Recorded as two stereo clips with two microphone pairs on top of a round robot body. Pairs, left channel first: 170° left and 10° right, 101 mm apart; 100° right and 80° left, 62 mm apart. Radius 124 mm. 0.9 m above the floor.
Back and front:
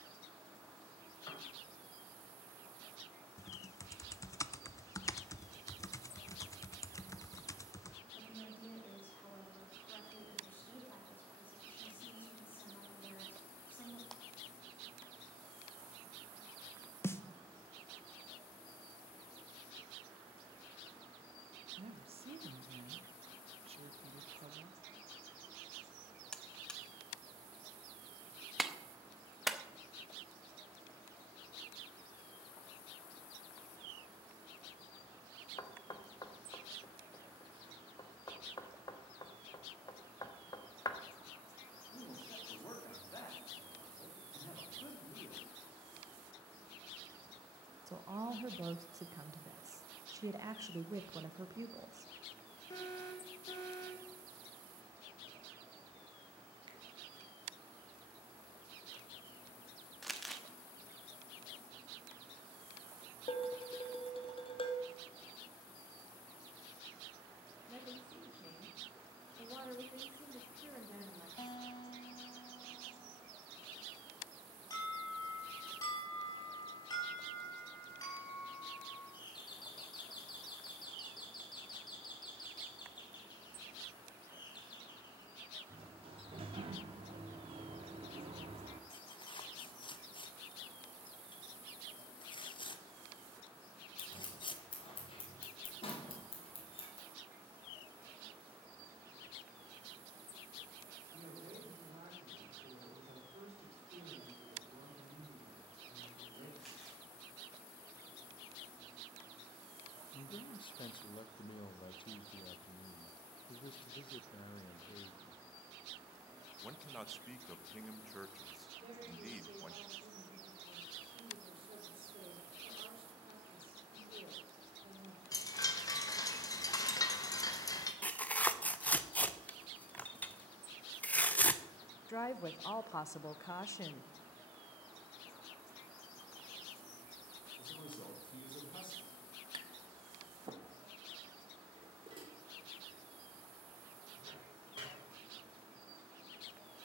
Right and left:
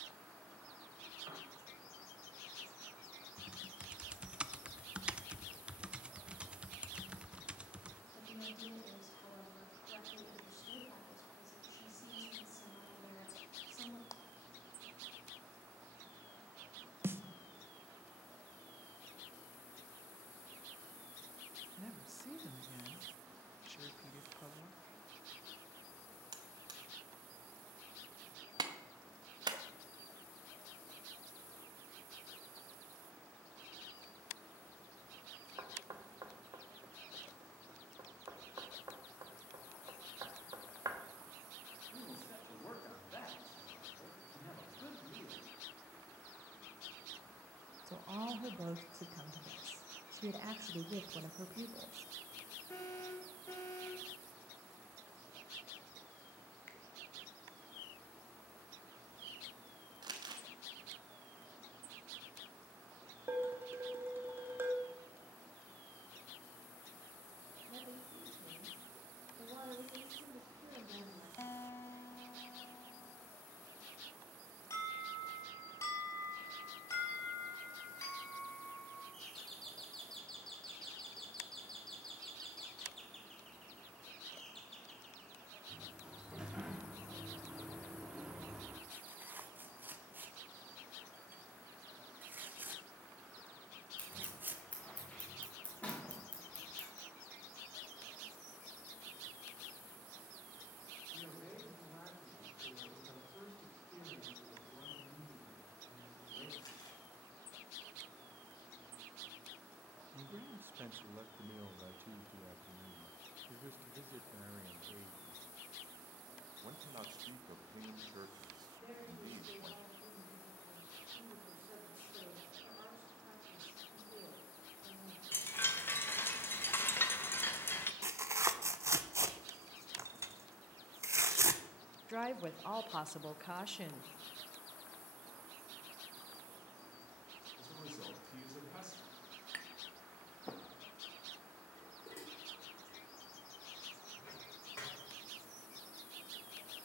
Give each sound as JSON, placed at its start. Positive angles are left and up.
{"t": 1.3, "sound": "a piano", "azimuth_deg": 110, "distance_m": 1.5}
{"t": 3.4, "sound": "typing on a keyboard", "azimuth_deg": 165, "distance_m": 0.6}
{"t": 8.2, "sound": "a woman speaking", "azimuth_deg": -125, "distance_m": 2.5}
{"t": 14.1, "sound": "a clap", "azimuth_deg": -110, "distance_m": 0.7}
{"t": 17.0, "sound": "a snare drum", "azimuth_deg": 135, "distance_m": 0.8}
{"t": 21.8, "sound": "a woman speaking", "azimuth_deg": -20, "distance_m": 0.7}
{"t": 26.3, "sound": "a buzzer", "azimuth_deg": 85, "distance_m": 0.5}
{"t": 28.6, "sound": "a clap", "azimuth_deg": 75, "distance_m": 0.7}
{"t": 35.6, "sound": "knocking", "azimuth_deg": 115, "distance_m": 1.0}
{"t": 41.9, "sound": "a man speaking", "azimuth_deg": -140, "distance_m": 2.5}
{"t": 47.9, "sound": "a woman speaking", "azimuth_deg": 45, "distance_m": 0.8}
{"t": 52.7, "sound": "an alarm", "azimuth_deg": -135, "distance_m": 6.0}
{"t": 56.7, "sound": "a finger snap", "azimuth_deg": -55, "distance_m": 1.2}
{"t": 60.0, "sound": "crumpling", "azimuth_deg": 80, "distance_m": 1.0}
{"t": 63.3, "sound": "dishes clattering", "azimuth_deg": 140, "distance_m": 1.3}
{"t": 67.7, "sound": "a woman speaking", "azimuth_deg": 65, "distance_m": 1.7}
{"t": 71.4, "sound": "a guitar", "azimuth_deg": -145, "distance_m": 0.8}
{"t": 74.7, "sound": "an alarm", "azimuth_deg": -135, "distance_m": 6.5}
{"t": 79.1, "sound": "a doorbell", "azimuth_deg": -170, "distance_m": 2.0}
{"t": 85.7, "sound": "a sliding door", "azimuth_deg": 10, "distance_m": 0.6}
{"t": 88.9, "sound": "tearing paper", "azimuth_deg": 145, "distance_m": 0.9}
{"t": 94.0, "sound": "scissors", "azimuth_deg": -165, "distance_m": 3.0}
{"t": 97.0, "sound": "a ringtone", "azimuth_deg": -165, "distance_m": 3.0}
{"t": 101.1, "sound": "a woman speaking", "azimuth_deg": -25, "distance_m": 3.5}
{"t": 106.6, "sound": "crumpling", "azimuth_deg": -105, "distance_m": 4.5}
{"t": 110.1, "sound": "a man speaking", "azimuth_deg": 140, "distance_m": 0.6}
{"t": 116.6, "sound": "a man speaking", "azimuth_deg": 80, "distance_m": 0.6}
{"t": 118.8, "sound": "a woman speaking", "azimuth_deg": 20, "distance_m": 3.0}
{"t": 125.3, "sound": "a chime", "azimuth_deg": -145, "distance_m": 1.0}
{"t": 128.0, "sound": "tearing paper", "azimuth_deg": 115, "distance_m": 0.8}
{"t": 132.1, "sound": "a woman speaking", "azimuth_deg": 180, "distance_m": 0.7}
{"t": 137.6, "sound": "a man speaking", "azimuth_deg": 165, "distance_m": 1.8}
{"t": 139.5, "sound": "tapping", "azimuth_deg": -50, "distance_m": 1.0}
{"t": 141.8, "sound": "dishes clattering", "azimuth_deg": -50, "distance_m": 3.0}